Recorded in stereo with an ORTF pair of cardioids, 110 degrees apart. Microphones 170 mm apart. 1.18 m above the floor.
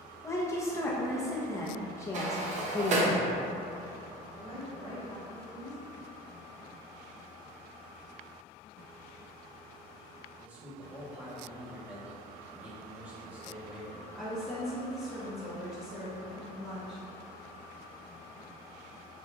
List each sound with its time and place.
0.2 s a woman speaking: 15° left, 0.8 m
2.1 s a sliding door: 45° right, 0.7 m
4.3 s a woman speaking: 40° left, 1.6 m
10.4 s a man speaking: 10° right, 1.3 m
14.2 s a woman speaking: straight ahead, 0.9 m